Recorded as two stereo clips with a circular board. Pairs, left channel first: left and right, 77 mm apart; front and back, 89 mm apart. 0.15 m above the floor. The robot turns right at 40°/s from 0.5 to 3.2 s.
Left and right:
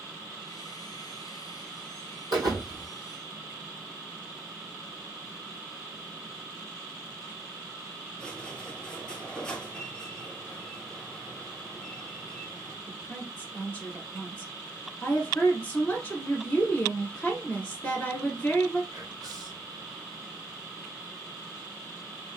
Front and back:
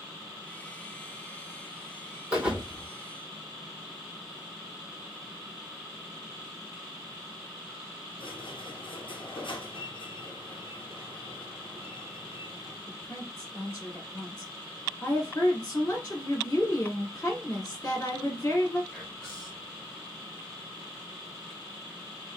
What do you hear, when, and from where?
2.3 s a thud: 105° right, 1.6 m; by 2.9 s 85° right, 1.6 m
8.2 s a squeak: 10° left, 0.9 m
12.9 s a woman speaking: 30° left, 1.2 m
18.9 s whispering: 80° right, 2 m